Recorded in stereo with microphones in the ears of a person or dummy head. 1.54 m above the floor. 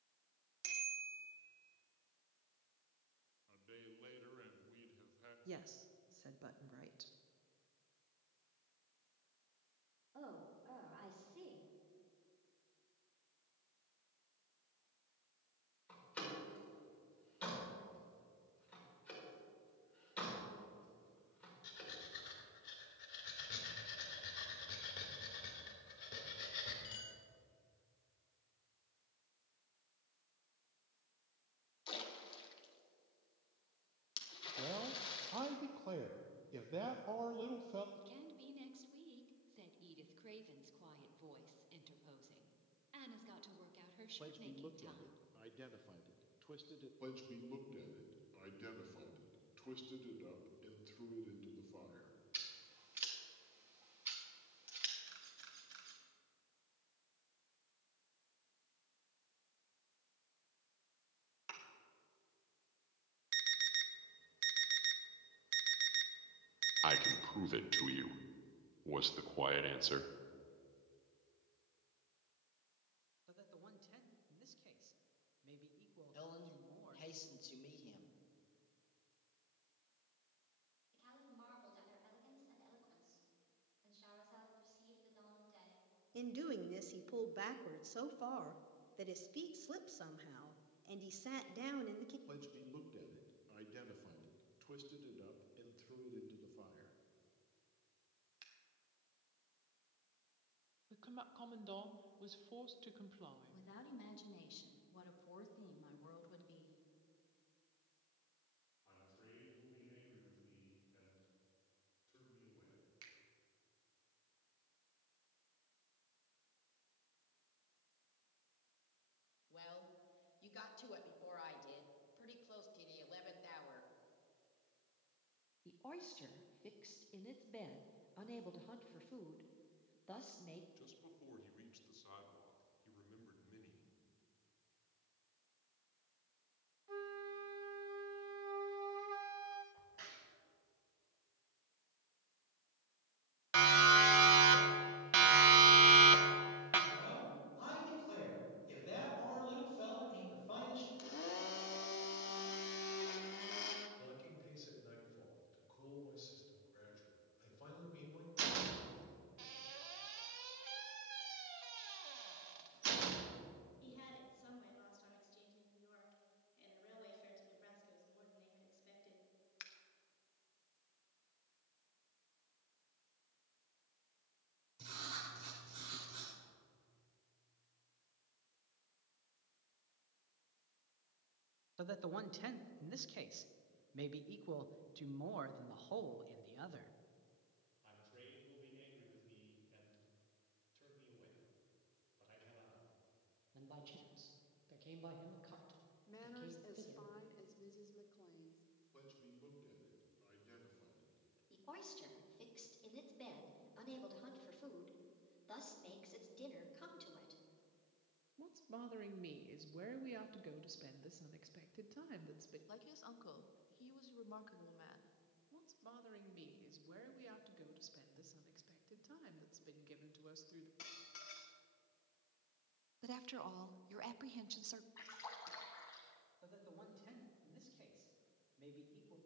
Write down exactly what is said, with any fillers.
A day later, and we'd have had. Yes, said Button-Bright. Well, I declare, if that are little fellow. Can be next week, said Edith Craven's quiet voice, interposing. Anna's got to work out her Pledge me shoot-making looked at it, time. identified it, twisted it. Pledge me looked at it, identified it, twisted it up, and threw it into the fire. I can prove it to you, was the quiet answer. So that the one-tenth in this case may be equal Ellen to more. Hastened to meet him. The Caliph marveled at their elegance and eloquence, and Shahrazad perceived the dawn of day. In doing this, he pulled backward so far that his feet slipped somehow, and he sat down in the kitchen. Pledge me looked at it, identified it, twisted it up, and threw it into the fire. The commandant was forced to comply. Without imagination, what a poor thing my world would be. I'm afraid you will be angry with me and turn me away. Well, you got to it before I did. Pretty close to the eleventh hour. The oyster, fixed in its bed, unable to hunt for food, thus made. Just before he reached the sidewalk, he remembered Minnie. Well, I declare, if that are little feller ain't the finest. Blocking pace at nightfall to cool my system gradually, I finally made my. He had in some way lost on exchange in New York, and the railway fare to Nebraska was more than they had expected. So that the one-tenth in this case may be equal to more than the whole in the other. I'm afraid you will be angry with me and turn me away, but I cannot. When by chance there came by him a cart. Manners as thither. Fine as Missus McLean's. Pledge me looked at it, identified it. The oyster, fixed in its bed, unable to hunt for food, thus makes its dinner come to it. What's bothering me is where we ought to go to spend this unexpected time that's been. Like his uncle, he was a remarkable man. What's bothering me is where we ought to go to spend this unexpected time that's been given to us through the. But after all, your apprehensions are. So that the one-tenth in this case may be equal.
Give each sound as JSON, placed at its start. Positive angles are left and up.
{"t": 0.6, "sound": "a bicycle bell", "side_deg": -75, "distance_m": 3.0}
{"t": 3.5, "sound": "a man speaking", "side_deg": -65, "distance_m": 1.2}
{"t": 5.5, "sound": "a woman speaking", "side_deg": -70, "distance_m": 0.5}
{"t": 10.1, "sound": "a woman speaking", "side_deg": -50, "distance_m": 3.5}
{"t": 15.9, "sound": "a door slam", "side_deg": 10, "distance_m": 5.0}
{"t": 21.6, "sound": "breathing", "side_deg": 55, "distance_m": 2.5}
{"t": 26.8, "sound": "a clink", "side_deg": 45, "distance_m": 2.5}
{"t": 31.9, "sound": "a splash", "side_deg": 25, "distance_m": 1.4}
{"t": 34.6, "sound": "a man speaking", "side_deg": -25, "distance_m": 0.7}
{"t": 38.0, "sound": "a woman speaking", "side_deg": -35, "distance_m": 1.3}
{"t": 44.2, "sound": "a man speaking", "side_deg": -5, "distance_m": 0.8}
{"t": 47.0, "sound": "a man speaking", "side_deg": -10, "distance_m": 2.5}
{"t": 52.3, "sound": "scissors", "side_deg": -10, "distance_m": 1.9}
{"t": 55.0, "sound": "a camera shutter", "side_deg": -55, "distance_m": 2.5}
{"t": 61.5, "sound": "a thud", "side_deg": -40, "distance_m": 1.8}
{"t": 63.3, "sound": "an alarm", "side_deg": -65, "distance_m": 0.8}
{"t": 66.8, "sound": "a man speaking", "side_deg": -30, "distance_m": 0.7}
{"t": 73.3, "sound": "a man speaking", "side_deg": -75, "distance_m": 1.1}
{"t": 76.1, "sound": "a man speaking", "side_deg": 50, "distance_m": 1.4}
{"t": 80.9, "sound": "a woman speaking", "side_deg": -70, "distance_m": 6.5}
{"t": 86.1, "sound": "a woman speaking", "side_deg": -50, "distance_m": 0.7}
{"t": 92.3, "sound": "a man speaking", "side_deg": -45, "distance_m": 1.3}
{"t": 98.4, "sound": "scissors", "side_deg": -30, "distance_m": 1.6}
{"t": 100.9, "sound": "a woman speaking", "side_deg": -25, "distance_m": 1.1}
{"t": 103.5, "sound": "a woman speaking", "side_deg": 65, "distance_m": 1.3}
{"t": 108.8, "sound": "a man speaking", "side_deg": 20, "distance_m": 6.0}
{"t": 113.0, "sound": "a finger snap", "side_deg": -65, "distance_m": 2.5}
{"t": 119.5, "sound": "a woman speaking", "side_deg": 65, "distance_m": 1.6}
{"t": 125.7, "sound": "a woman speaking", "side_deg": 5, "distance_m": 0.8}
{"t": 130.8, "sound": "a man speaking", "side_deg": 80, "distance_m": 1.6}
{"t": 136.9, "sound": "a flute", "side_deg": -15, "distance_m": 0.8}
{"t": 139.7, "sound": "a crack", "side_deg": -50, "distance_m": 2.5}
{"t": 143.5, "sound": "a siren", "side_deg": -80, "distance_m": 2.5}
{"t": 146.9, "sound": "a man speaking", "side_deg": 40, "distance_m": 6.5}
{"t": 151.0, "sound": "a blender", "side_deg": 50, "distance_m": 1.0}
{"t": 154.0, "sound": "a man speaking", "side_deg": 50, "distance_m": 6.5}
{"t": 158.4, "sound": "a door slam", "side_deg": -60, "distance_m": 1.6}
{"t": 163.8, "sound": "a woman speaking", "side_deg": 60, "distance_m": 5.0}
{"t": 169.6, "sound": "scissors", "side_deg": 55, "distance_m": 0.8}
{"t": 174.8, "sound": "writing", "side_deg": -40, "distance_m": 6.5}
{"t": 181.8, "sound": "a man speaking", "side_deg": -65, "distance_m": 0.8}
{"t": 187.8, "sound": "a man speaking", "side_deg": -45, "distance_m": 5.0}
{"t": 193.5, "sound": "a man speaking", "side_deg": -50, "distance_m": 1.3}
{"t": 196.1, "sound": "a woman speaking", "side_deg": 15, "distance_m": 1.1}
{"t": 198.9, "sound": "a man speaking", "side_deg": 5, "distance_m": 5.0}
{"t": 201.5, "sound": "a woman speaking", "side_deg": 5, "distance_m": 3.0}
{"t": 208.4, "sound": "a woman speaking", "side_deg": -45, "distance_m": 0.6}
{"t": 212.7, "sound": "a woman speaking", "side_deg": 75, "distance_m": 1.0}
{"t": 215.5, "sound": "a woman speaking", "side_deg": -65, "distance_m": 1.2}
{"t": 220.8, "sound": "dishes clattering", "side_deg": 40, "distance_m": 1.2}
{"t": 223.0, "sound": "a woman speaking", "side_deg": -75, "distance_m": 0.7}
{"t": 225.0, "sound": "a splash", "side_deg": 20, "distance_m": 1.9}
{"t": 226.4, "sound": "a man speaking", "side_deg": -40, "distance_m": 2.5}